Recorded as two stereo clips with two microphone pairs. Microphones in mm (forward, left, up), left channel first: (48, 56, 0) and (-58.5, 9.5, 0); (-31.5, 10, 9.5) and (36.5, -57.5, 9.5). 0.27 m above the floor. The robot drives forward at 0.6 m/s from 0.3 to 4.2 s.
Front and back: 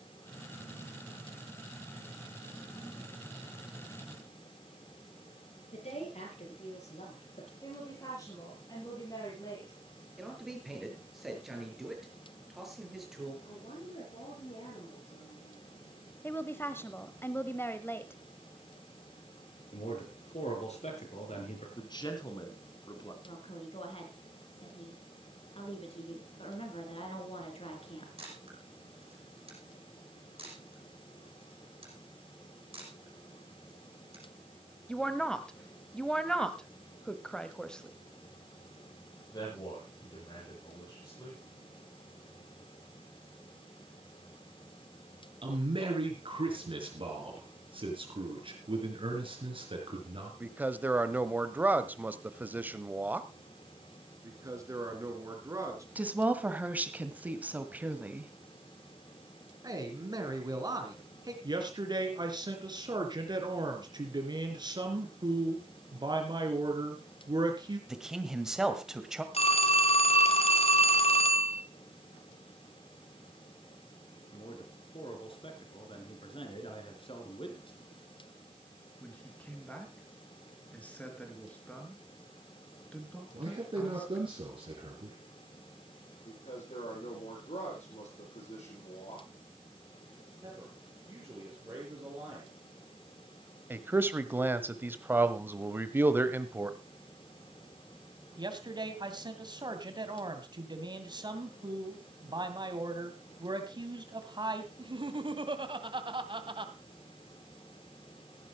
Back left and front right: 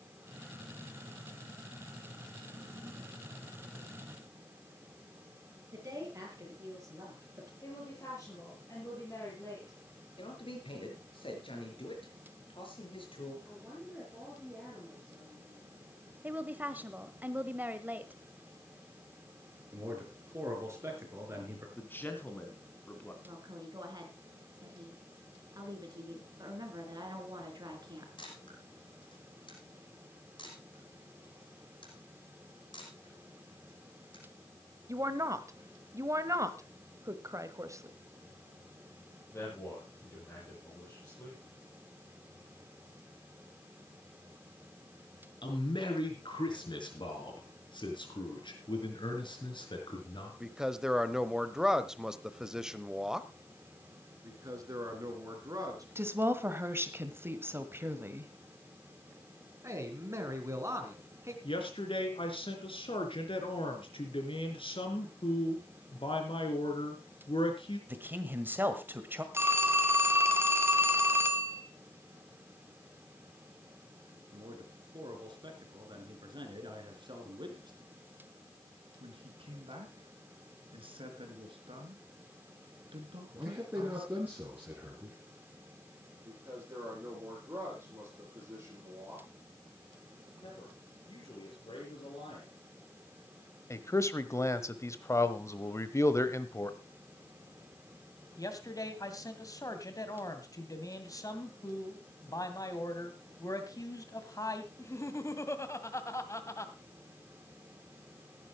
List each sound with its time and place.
5.7 s a woman speaking: 10° left, 8 m
7.6 s a woman speaking: 80° left, 7.5 m
10.2 s a man speaking: 115° left, 5.5 m
13.4 s a woman speaking: 40° left, 6 m
16.2 s a woman speaking: 10° right, 0.9 m
19.7 s a man speaking: 15° left, 5.5 m
21.8 s a man speaking: 70° left, 2 m
23.2 s a woman speaking: 5° right, 4.5 m
28.2 s a camera shutter: 165° left, 6 m
34.9 s a woman speaking: 55° right, 1.2 m
39.3 s a man speaking: 75° left, 9 m
45.4 s a man speaking: 165° left, 5 m
50.4 s a man speaking: 110° right, 1.0 m
54.2 s a man speaking: 95° right, 4 m
56.0 s a woman speaking: 90° right, 1.6 m
59.6 s a man speaking: 100° right, 2.5 m
61.4 s a man speaking: 155° left, 3 m
67.9 s a man speaking: 75° right, 1.7 m
69.3 s a phone ringing: 15° left, 1.9 m
74.3 s a man speaking: 15° right, 3.5 m
79.0 s a man speaking: 55° right, 4 m
83.3 s a man speaking: 115° right, 3.5 m
86.2 s a man speaking: 20° left, 9.5 m
90.4 s a man speaking: 145° left, 5.5 m
93.7 s a man speaking: 150° left, 1.1 m
98.4 s a man speaking: 170° left, 2.5 m
104.8 s laughter: 175° right, 1.7 m